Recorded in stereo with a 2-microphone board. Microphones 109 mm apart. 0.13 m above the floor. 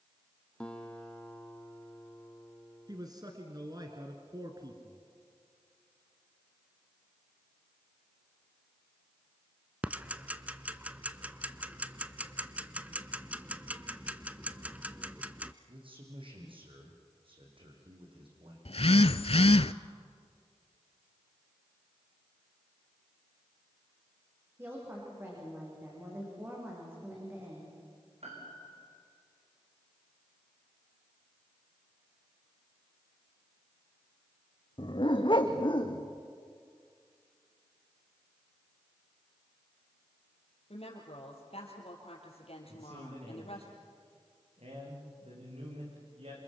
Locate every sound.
0.6 s a guitar: 10° left (ahead or behind), 2.0 m
2.9 s a man speaking: 35° right (ahead or behind), 2 m
9.8 s ticking: 15° right (ahead or behind), 0.7 m
15.7 s a man speaking: 55° right (ahead or behind), 6.5 m
18.6 s a phone buzzing: 70° left (ahead or behind), 0.6 m
24.6 s a woman speaking: 20° right (ahead or behind), 8.5 m
28.2 s a piano: 75° right (ahead or behind), 9 m
34.8 s a dog barking: 50° left (ahead or behind), 2 m
40.7 s a woman speaking: 65° left (ahead or behind), 4.5 m
42.7 s a man speaking: 70° right (ahead or behind), 8.5 m